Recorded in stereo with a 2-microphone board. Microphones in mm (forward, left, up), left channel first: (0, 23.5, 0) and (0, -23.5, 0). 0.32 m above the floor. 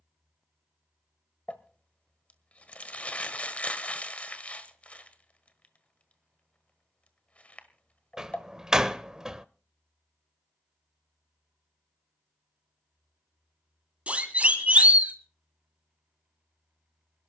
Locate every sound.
1.5 s crumpling: 30° left (ahead or behind), 1.4 m
8.2 s a door slam: 15° right (ahead or behind), 0.6 m
14.1 s a siren: 30° right (ahead or behind), 2 m; by 15.1 s 35° right (ahead or behind), 1.5 m